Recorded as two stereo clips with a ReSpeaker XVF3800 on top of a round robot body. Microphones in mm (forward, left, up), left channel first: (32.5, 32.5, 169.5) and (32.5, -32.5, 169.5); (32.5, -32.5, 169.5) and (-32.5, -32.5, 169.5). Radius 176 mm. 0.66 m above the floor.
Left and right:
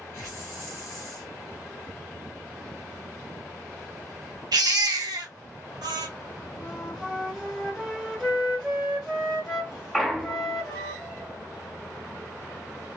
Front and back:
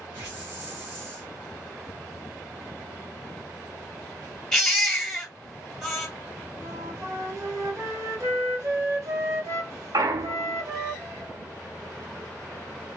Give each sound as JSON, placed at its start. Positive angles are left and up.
{"t": 0.1, "sound": "a hiss", "azimuth_deg": 155, "distance_m": 0.9}
{"t": 4.5, "sound": "a baby crying", "azimuth_deg": -85, "distance_m": 0.8}
{"t": 6.6, "sound": "a flute", "azimuth_deg": 175, "distance_m": 1.7}
{"t": 9.9, "sound": "a clunk", "azimuth_deg": 175, "distance_m": 0.7}